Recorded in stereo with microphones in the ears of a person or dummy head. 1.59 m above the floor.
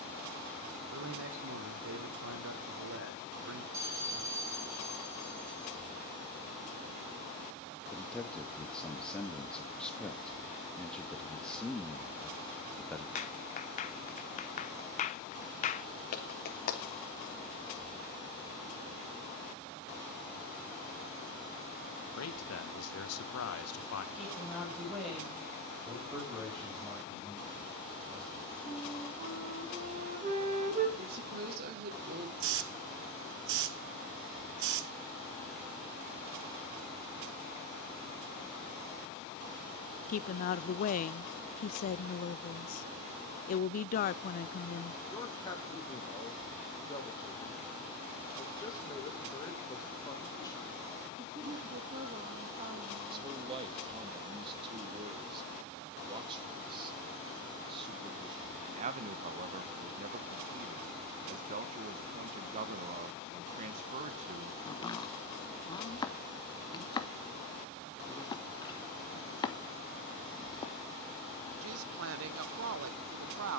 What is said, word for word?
Early next morning, David climbed up to the ledge, breathing. The detective, with some semblance of respect, answered that he had seen no one, but that it... Great, then, was their surprise to find... Eating out of the way. Both preparations might be needed. I suppose I had once... Keep them out of the way, he said in a low voice. It will be dark when I come in. You're Captain Emo, Devil Taken. I've just made us a very pleasant proposition. You couldn't have a furlong in following me. His whole life hung on these two words. Watchfulness and supervision. The avenue, however, was never completed, as Belcher was appointed governor of and transferred to... She's planning a frolic for the crowd.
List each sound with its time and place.
0.9 s a man speaking: 65° right (ahead or behind), 3.5 m
3.7 s a bell: 20° right (ahead or behind), 6 m
7.9 s a man speaking: centre (ahead or behind), 1.7 m
13.2 s a clap: 40° left (ahead or behind), 0.9 m
16.1 s a clap: 50° left (ahead or behind), 2.5 m
22.2 s a man speaking: 85° left, 2 m
24.1 s a woman speaking: centre (ahead or behind), 9 m
25.9 s a man speaking: 10° right (ahead or behind), 8 m
28.6 s a flute: 45° right (ahead or behind), 2.5 m
31.0 s a woman speaking: 55° right (ahead or behind), 5 m
32.4 s a hiss: 60° right (ahead or behind), 1.0 m
40.1 s a woman speaking: 45° left (ahead or behind), 0.6 m
45.1 s a man speaking: 20° left (ahead or behind), 2.5 m
51.2 s a woman speaking: 25° right (ahead or behind), 3 m
53.1 s a man speaking: 30° right (ahead or behind), 2.5 m
58.7 s a man speaking: 35° right (ahead or behind), 1.2 m
64.7 s chopping: 20° left (ahead or behind), 1.1 m
71.6 s a woman speaking: 70° right (ahead or behind), 0.8 m